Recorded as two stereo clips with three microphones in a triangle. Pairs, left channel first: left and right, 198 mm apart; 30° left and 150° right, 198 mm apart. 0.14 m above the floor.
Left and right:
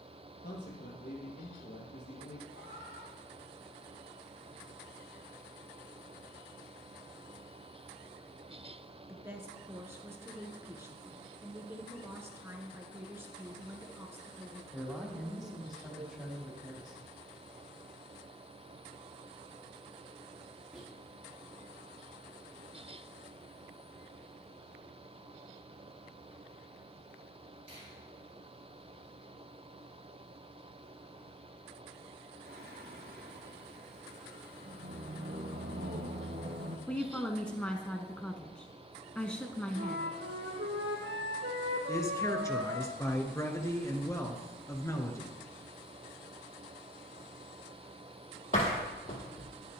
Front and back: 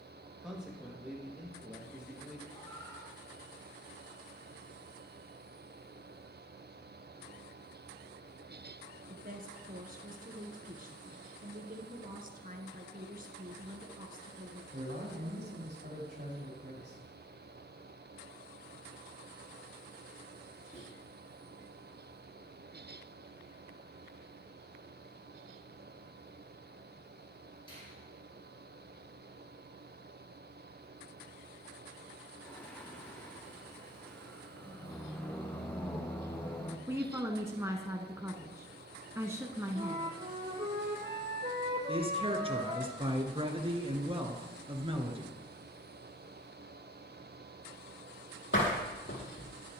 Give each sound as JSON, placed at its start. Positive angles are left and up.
{"t": 0.4, "sound": "a man speaking", "azimuth_deg": 125, "distance_m": 5.0}
{"t": 2.5, "sound": "a cat meowing", "azimuth_deg": 105, "distance_m": 7.0}
{"t": 9.1, "sound": "a woman speaking", "azimuth_deg": -165, "distance_m": 2.0}
{"t": 14.7, "sound": "a man speaking", "azimuth_deg": 180, "distance_m": 7.0}
{"t": 20.7, "sound": "whispering", "azimuth_deg": 0, "distance_m": 8.0}
{"t": 27.7, "sound": "a finger snap", "azimuth_deg": -35, "distance_m": 6.5}
{"t": 32.5, "sound": "singing", "azimuth_deg": -50, "distance_m": 2.5}
{"t": 36.9, "sound": "a woman speaking", "azimuth_deg": 165, "distance_m": 1.0}
{"t": 39.8, "sound": "a flute", "azimuth_deg": -100, "distance_m": 2.5}
{"t": 41.9, "sound": "a man speaking", "azimuth_deg": 160, "distance_m": 1.8}
{"t": 48.5, "sound": "a door slam", "azimuth_deg": 45, "distance_m": 4.5}